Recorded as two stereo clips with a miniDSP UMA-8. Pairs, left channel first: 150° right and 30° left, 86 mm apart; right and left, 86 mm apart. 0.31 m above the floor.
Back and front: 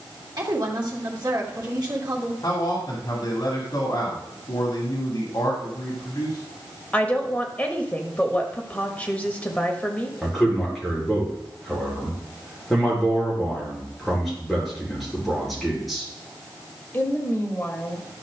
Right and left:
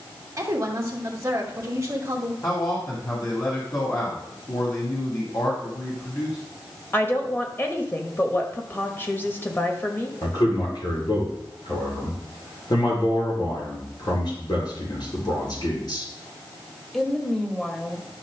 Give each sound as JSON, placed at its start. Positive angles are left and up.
{"t": 0.4, "sound": "a woman speaking", "azimuth_deg": 40, "distance_m": 2.5}
{"t": 2.4, "sound": "a man speaking", "azimuth_deg": -125, "distance_m": 2.0}
{"t": 6.9, "sound": "a woman speaking", "azimuth_deg": -95, "distance_m": 1.4}
{"t": 10.2, "sound": "a man speaking", "azimuth_deg": -60, "distance_m": 5.0}
{"t": 16.9, "sound": "a woman speaking", "azimuth_deg": -165, "distance_m": 1.1}